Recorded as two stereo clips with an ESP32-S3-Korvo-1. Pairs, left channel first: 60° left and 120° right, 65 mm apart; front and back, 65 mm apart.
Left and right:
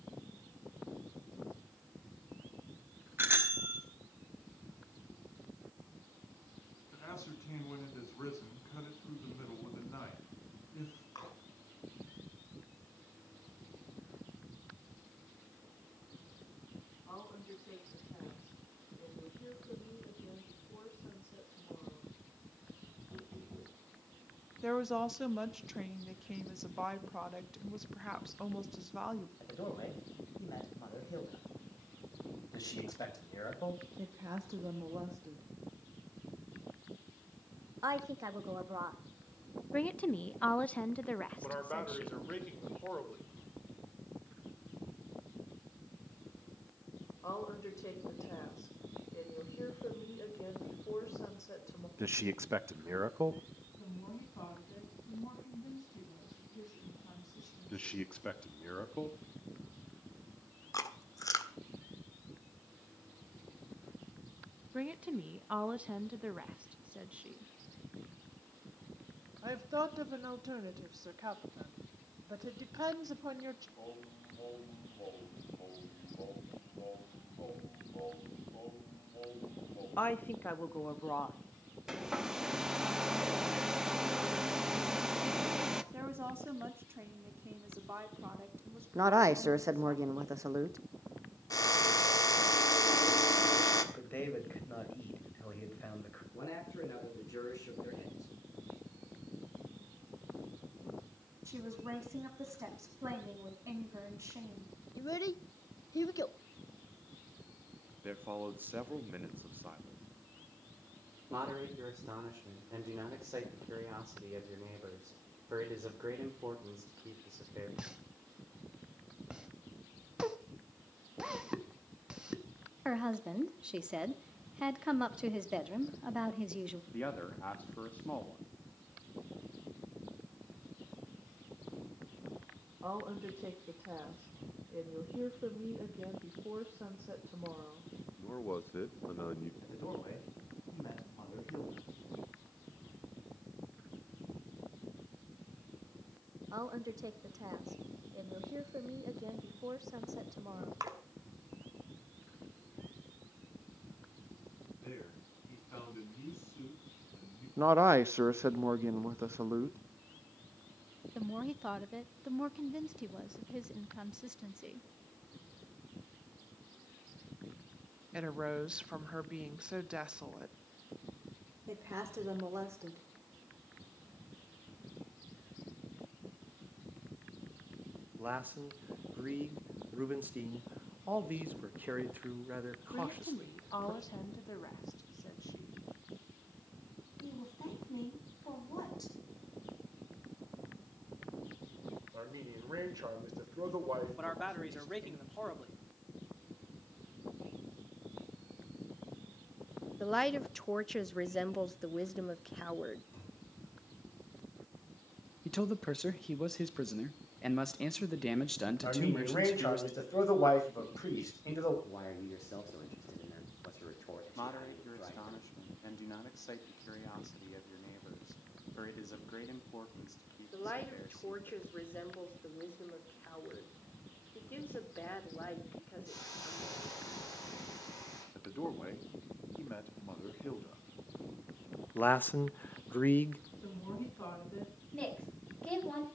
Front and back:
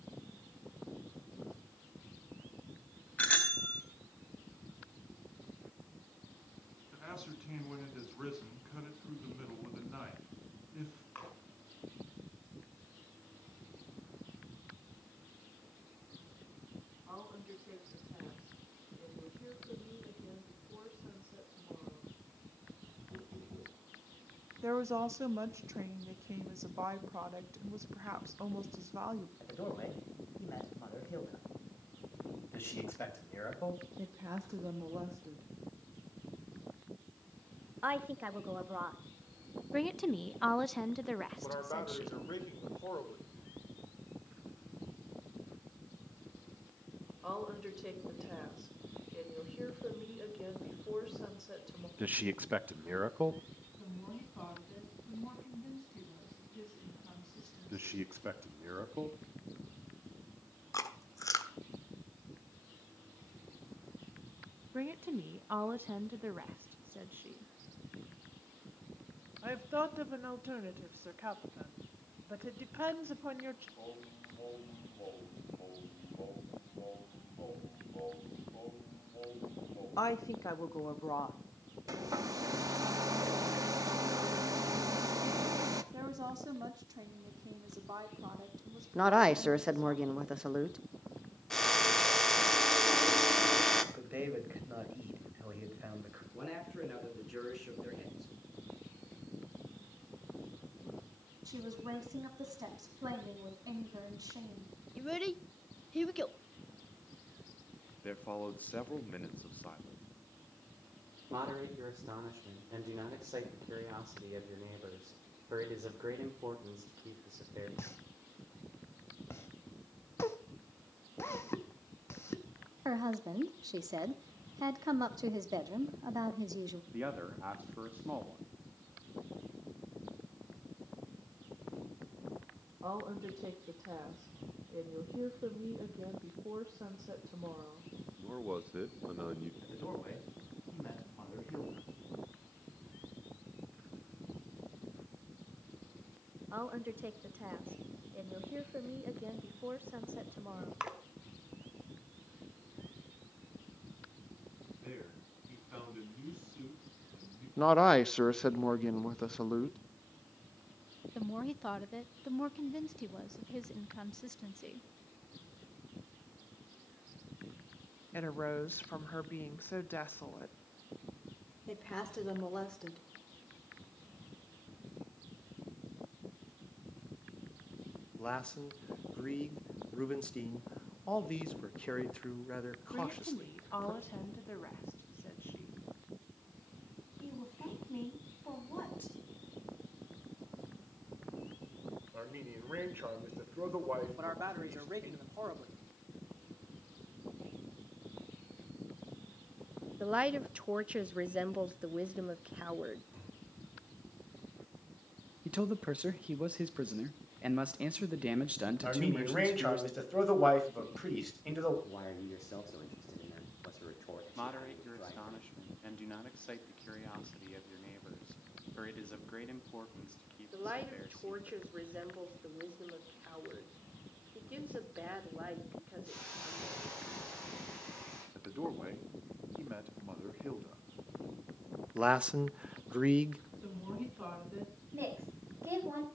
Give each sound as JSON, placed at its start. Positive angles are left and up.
{"t": 3.2, "sound": "a bicycle bell", "azimuth_deg": -65, "distance_m": 3.5}
{"t": 6.9, "sound": "a man speaking", "azimuth_deg": 100, "distance_m": 7.5}
{"t": 11.2, "sound": "a splash", "azimuth_deg": 70, "distance_m": 8.0}
{"t": 17.1, "sound": "a woman speaking", "azimuth_deg": 110, "distance_m": 9.5}
{"t": 23.1, "sound": "knocking", "azimuth_deg": 170, "distance_m": 4.5}
{"t": 24.6, "sound": "a woman speaking", "azimuth_deg": 155, "distance_m": 1.4}
{"t": 29.4, "sound": "a man speaking", "azimuth_deg": 45, "distance_m": 4.5}
{"t": 32.5, "sound": "a man speaking", "azimuth_deg": 50, "distance_m": 5.5}
{"t": 34.0, "sound": "a woman speaking", "azimuth_deg": -145, "distance_m": 1.5}
{"t": 37.8, "sound": "a woman speaking", "azimuth_deg": -120, "distance_m": 1.6}
{"t": 39.7, "sound": "a woman speaking", "azimuth_deg": 80, "distance_m": 0.6}
{"t": 41.4, "sound": "a man speaking", "azimuth_deg": -10, "distance_m": 3.0}
{"t": 47.2, "sound": "a woman speaking", "azimuth_deg": 95, "distance_m": 4.0}
{"t": 52.0, "sound": "a man speaking", "azimuth_deg": -125, "distance_m": 0.8}
{"t": 53.8, "sound": "a woman speaking", "azimuth_deg": 80, "distance_m": 8.5}
{"t": 57.7, "sound": "a man speaking", "azimuth_deg": 130, "distance_m": 1.3}
{"t": 60.7, "sound": "chewing", "azimuth_deg": 30, "distance_m": 1.3}
{"t": 64.7, "sound": "a woman speaking", "azimuth_deg": -175, "distance_m": 0.8}
{"t": 69.4, "sound": "a woman speaking", "azimuth_deg": -130, "distance_m": 1.4}
{"t": 73.8, "sound": "singing", "azimuth_deg": 30, "distance_m": 4.0}
{"t": 80.0, "sound": "a woman speaking", "azimuth_deg": 5, "distance_m": 1.6}
{"t": 81.9, "sound": "a hair dryer", "azimuth_deg": 155, "distance_m": 1.0}
{"t": 85.9, "sound": "a woman speaking", "azimuth_deg": -175, "distance_m": 1.9}
{"t": 89.0, "sound": "a man speaking", "azimuth_deg": -105, "distance_m": 0.8}
{"t": 91.5, "sound": "a drill", "azimuth_deg": 85, "distance_m": 1.6}
{"t": 93.9, "sound": "a man speaking", "azimuth_deg": 120, "distance_m": 3.5}
{"t": 96.3, "sound": "a man speaking", "azimuth_deg": 90, "distance_m": 8.5}
{"t": 101.5, "sound": "a woman speaking", "azimuth_deg": -165, "distance_m": 6.0}
{"t": 105.0, "sound": "a child speaking", "azimuth_deg": 85, "distance_m": 0.6}
{"t": 108.0, "sound": "a man speaking", "azimuth_deg": -65, "distance_m": 1.1}
{"t": 111.3, "sound": "a man speaking", "azimuth_deg": -165, "distance_m": 3.0}
{"t": 117.8, "sound": "a pop", "azimuth_deg": -45, "distance_m": 1.2}
{"t": 122.8, "sound": "a woman speaking", "azimuth_deg": 165, "distance_m": 1.3}
{"t": 126.9, "sound": "a man speaking", "azimuth_deg": 120, "distance_m": 1.3}
{"t": 132.8, "sound": "a woman speaking", "azimuth_deg": -175, "distance_m": 1.8}
{"t": 138.2, "sound": "a man speaking", "azimuth_deg": 110, "distance_m": 0.6}
{"t": 139.6, "sound": "a man speaking", "azimuth_deg": 65, "distance_m": 6.5}
{"t": 146.5, "sound": "a woman speaking", "azimuth_deg": -125, "distance_m": 1.0}
{"t": 150.8, "sound": "a splash", "azimuth_deg": -105, "distance_m": 1.7}
{"t": 154.8, "sound": "a man speaking", "azimuth_deg": 105, "distance_m": 9.5}
{"t": 157.6, "sound": "a man speaking", "azimuth_deg": -80, "distance_m": 0.5}
{"t": 161.2, "sound": "a woman speaking", "azimuth_deg": -65, "distance_m": 0.6}
{"t": 168.1, "sound": "a woman speaking", "azimuth_deg": -50, "distance_m": 0.8}
{"t": 171.7, "sound": "a woman speaking", "azimuth_deg": -80, "distance_m": 3.0}
{"t": 178.2, "sound": "a man speaking", "azimuth_deg": -70, "distance_m": 1.3}
{"t": 182.9, "sound": "a woman speaking", "azimuth_deg": 50, "distance_m": 2.0}
{"t": 187.2, "sound": "a woman speaking", "azimuth_deg": 65, "distance_m": 7.0}
{"t": 192.1, "sound": "a man speaking", "azimuth_deg": -125, "distance_m": 3.0}
{"t": 194.2, "sound": "a man speaking", "azimuth_deg": 145, "distance_m": 1.7}
{"t": 200.0, "sound": "a woman speaking", "azimuth_deg": 140, "distance_m": 0.6}
{"t": 203.1, "sound": "a thud", "azimuth_deg": 115, "distance_m": 9.0}
{"t": 205.4, "sound": "a man speaking", "azimuth_deg": 135, "distance_m": 0.7}
{"t": 208.8, "sound": "a man speaking", "azimuth_deg": 90, "distance_m": 5.0}
{"t": 211.8, "sound": "a man speaking", "azimuth_deg": 35, "distance_m": 2.0}
{"t": 214.3, "sound": "a man speaking", "azimuth_deg": 70, "distance_m": 1.8}
{"t": 220.5, "sound": "a woman speaking", "azimuth_deg": 115, "distance_m": 3.0}
{"t": 226.1, "sound": "a hiss", "azimuth_deg": 75, "distance_m": 8.5}
{"t": 228.3, "sound": "a man speaking", "azimuth_deg": 115, "distance_m": 1.6}
{"t": 231.9, "sound": "a man speaking", "azimuth_deg": 110, "distance_m": 0.7}
{"t": 233.6, "sound": "a woman speaking", "azimuth_deg": 105, "distance_m": 9.5}
{"t": 234.9, "sound": "a woman speaking", "azimuth_deg": 130, "distance_m": 7.0}